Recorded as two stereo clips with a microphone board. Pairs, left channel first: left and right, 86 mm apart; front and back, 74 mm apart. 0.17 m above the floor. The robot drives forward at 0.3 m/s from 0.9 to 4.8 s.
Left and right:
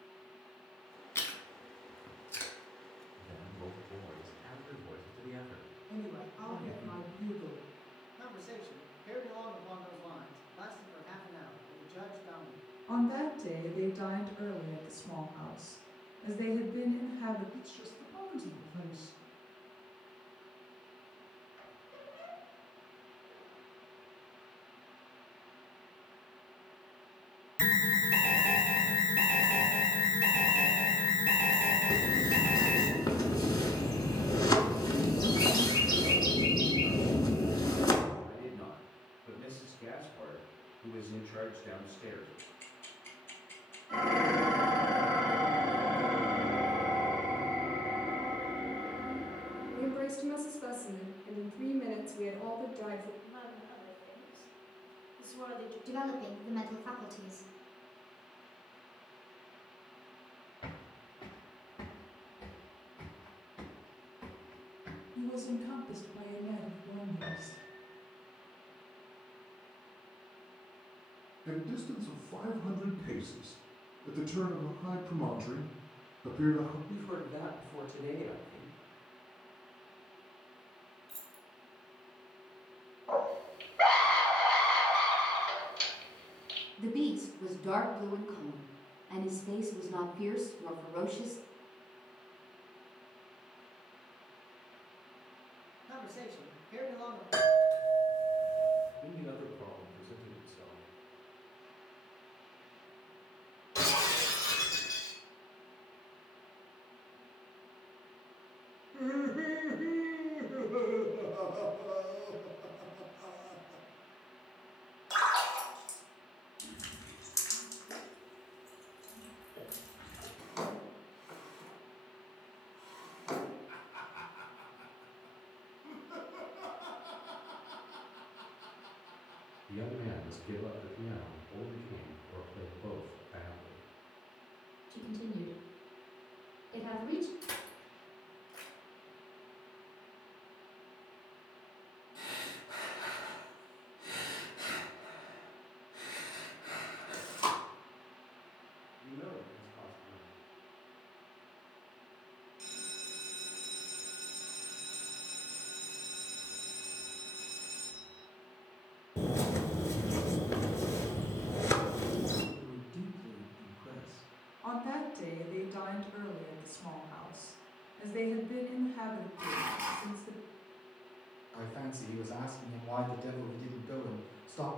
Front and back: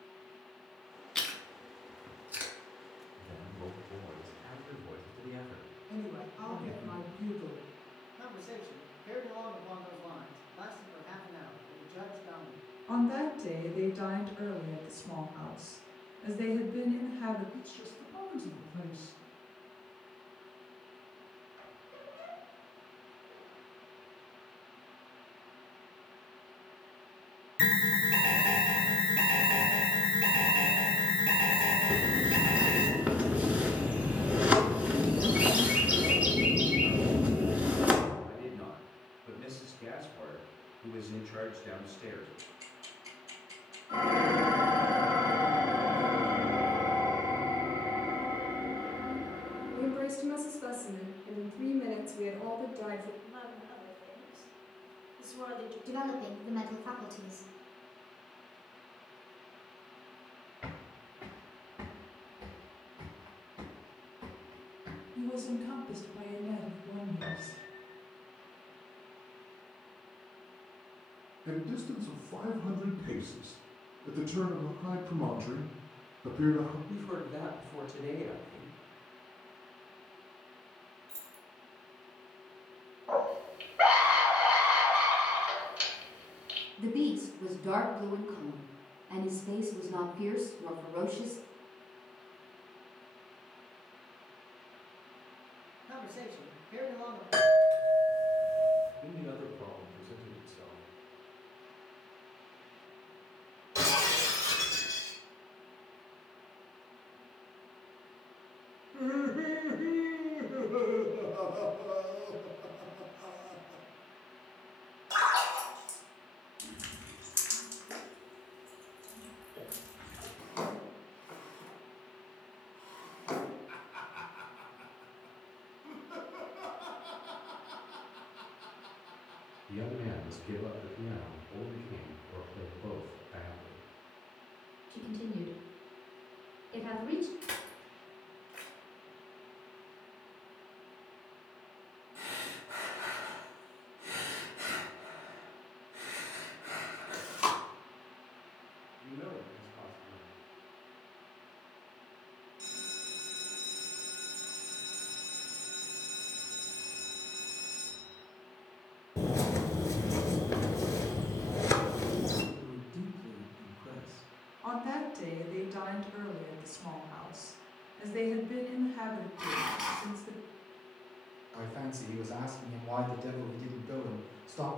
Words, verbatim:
Then both boys added their voices to the effort. Anyway, I'll get my bugle. Conversation carried along along those lines, lasted for half an hour, and the judge found me. On that day, they dined early at the small house, as they had been in the habit. It's just the bones of the place. Who was in charge downstairs. We embraced him as a specimen, and in three minutes we had all the drives of among other things. The swarthy developing the mental faculties. He was encompassed by a net of wonders. At a distance of five hundred paces, at the turn of a high promontory, appeared a... We've heard that before today, I think. The beast was dark blue in color, and his face was not fierce nor ferocious. Conversation carried along. Then the other problem presented itself. The young man must give up the piano or the king, or play both badly. She continued. It hath reached. You know it is possible. On that day, they dined early at the small house, as they had been in the habit of doing since the... I fancy he was asking him why the devil he didn't go and stop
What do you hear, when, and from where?
1.1 s chewing: 75° left, 0.6 m; by 2.5 s 135° left, 0.6 m
3.2 s a man speaking: 160° right, 1.9 m; by 6.9 s 165° right, 2 m
5.9 s a woman speaking: 90° left, 1.7 m
8.2 s a man speaking: 165° right, 1.0 m
12.9 s a woman speaking: 100° left, 1.8 m
17.5 s a man speaking: 20° right, 1.2 m
21.6 s a squeak: 155° right, 1.1 m
27.6 s an alarm: 130° left, 1.0 m
31.9 s a bird: 115° left, 0.5 m
38.3 s a man speaking: 105° left, 1.5 m
42.4 s ticking: 150° left, 1.0 m
43.9 s dishes clattering: straight behind, 2.0 m
49.7 s a woman speaking: 165° left, 1.7 m
53.2 s a woman speaking: 130° left, 1.0 m
55.9 s a woman speaking: 175° right, 1.9 m
60.6 s footsteps: 105° left, 1.6 m; by 65.0 s 165° right, 2 m
65.2 s a woman speaking: 75° left, 1.4 m
67.2 s a piano: 55° left, 1.2 m
71.5 s a man speaking: 165° right, 1.6 m
76.9 s a woman speaking: 105° left, 1.5 m
81.1 s keys jangling: 175° left, 1.0 m
83.1 s a scream: 155° left, 1.3 m
86.8 s a woman speaking: 170° right, 1.1 m
95.9 s a man speaking: 175° right, 1.1 m
97.3 s a chime: 135° left, 1.9 m
99.0 s a man speaking: 150° left, 1.9 m
103.8 s breaking glass: 140° left, 1.9 m
108.9 s laughter: 160° right, 1.4 m
115.1 s a splash: straight behind, 1.7 m
116.6 s crushing: 130° left, 1.3 m
120.4 s a drawer: straight ahead, 0.8 m
123.7 s laughter: 85° left, 1.7 m
129.7 s a man speaking: 95° left, 1.4 m
134.9 s a woman speaking: 110° left, 1.9 m
137.4 s crushing: 110° left, 1.6 m
142.2 s breathing: 125° left, 1.0 m
147.1 s chewing: 105° left, 0.9 m
149.0 s a man speaking: 115° left, 1.1 m
152.6 s a bell: 175° right, 1.4 m
159.2 s a bird: 40° left, 0.6 m
162.5 s a woman speaking: 170° right, 1.7 m
164.6 s a woman speaking: 125° left, 1.1 m
169.4 s dishes clattering: 120° right, 0.8 m
171.5 s a man speaking: 150° left, 1.7 m